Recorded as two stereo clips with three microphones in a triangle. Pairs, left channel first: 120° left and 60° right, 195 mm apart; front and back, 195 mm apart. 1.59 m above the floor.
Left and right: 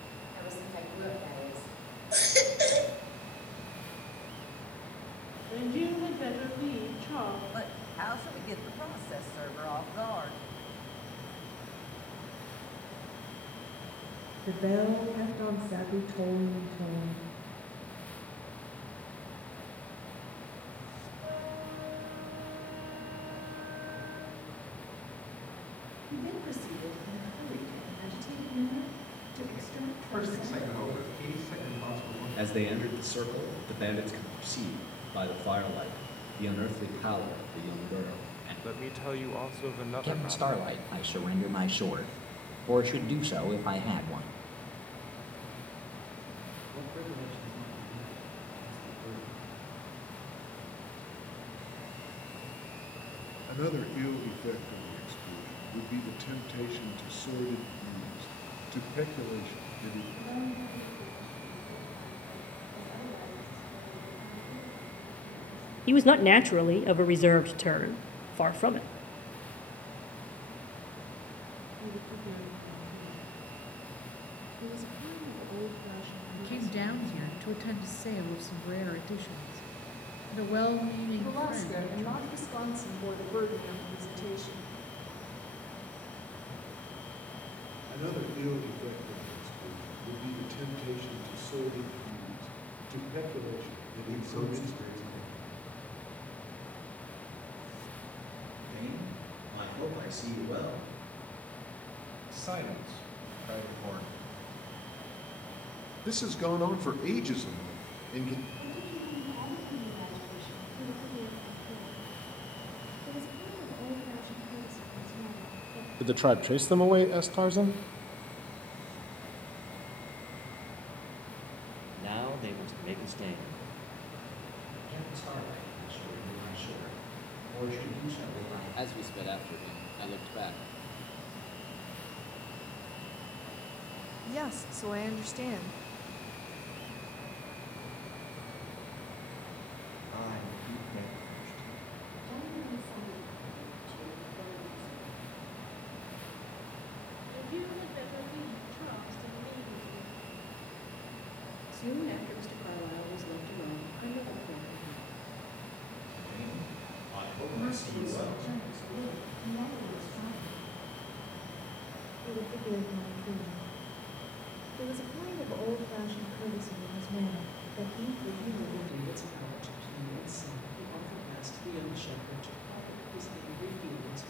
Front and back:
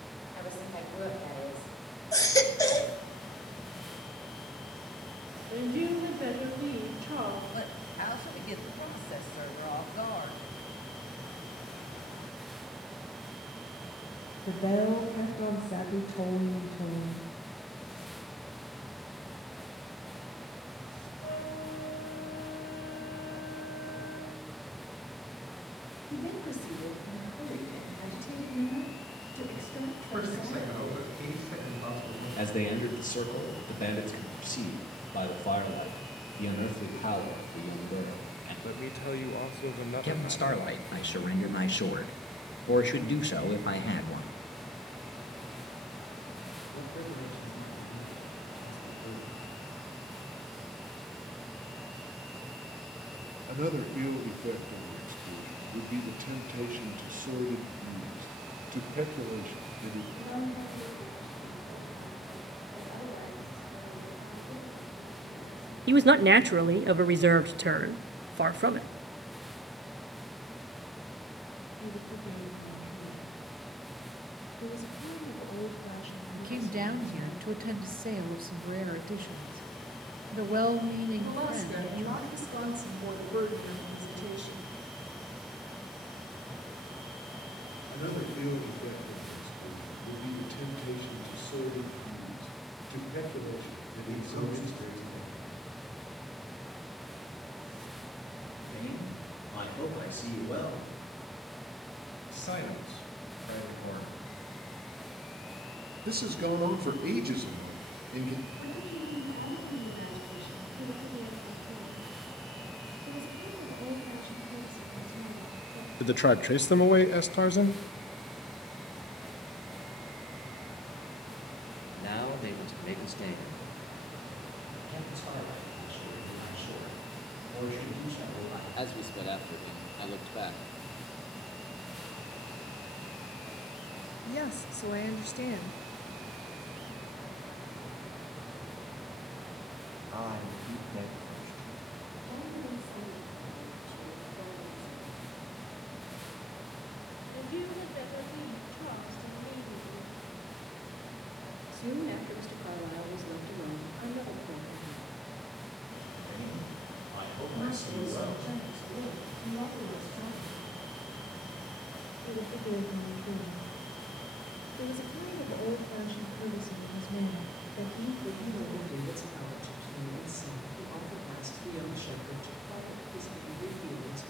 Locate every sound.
0.3 s a woman speaking: 80° right, 5.5 m
2.1 s a baby crying: 70° right, 1.2 m
5.5 s a woman speaking: 155° right, 4.5 m
7.5 s a woman speaking: 45° left, 1.4 m
14.5 s a woman speaking: 50° right, 1.7 m
21.2 s a flute: 45° right, 4.5 m
26.1 s a woman speaking: 75° right, 4.5 m
30.1 s a man speaking: 150° right, 7 m
32.4 s a man speaking: 45° right, 2.5 m
38.6 s a man speaking: 30° left, 0.7 m
40.0 s a man speaking: straight ahead, 1.2 m
46.7 s a man speaking: 10° right, 2.5 m
53.5 s a man speaking: 135° left, 1.3 m
60.1 s a woman speaking: 115° right, 7 m
65.9 s a man speaking: 170° left, 0.6 m
71.8 s a woman speaking: 55° right, 1.7 m
76.3 s a woman speaking: 140° left, 1.1 m
81.2 s a woman speaking: 170° right, 2.5 m
87.9 s a man speaking: 15° right, 3.5 m
94.1 s a man speaking: 135° right, 5.5 m
98.6 s a man speaking: 80° right, 4 m
102.3 s a man speaking: 10° left, 2 m
106.0 s a man speaking: 155° right, 1.6 m
108.6 s a woman speaking: 10° right, 4.5 m
110.8 s a woman speaking: 135° right, 3 m
116.0 s a man speaking: straight ahead, 0.5 m
122.0 s a man speaking: 15° right, 1.1 m
124.9 s a man speaking: 125° right, 8.5 m
128.8 s a man speaking: 60° left, 1.1 m
134.2 s a woman speaking: 30° left, 0.7 m
140.1 s a man speaking: 120° left, 1.8 m
142.3 s a woman speaking: 125° right, 4.5 m
147.3 s a woman speaking: 35° right, 1.7 m
151.7 s a woman speaking: 150° left, 3 m
156.2 s a man speaking: 110° right, 8 m
157.5 s a woman speaking: 95° right, 8.5 m
162.2 s a woman speaking: 30° left, 1.4 m
168.2 s a woman speaking: 105° right, 4 m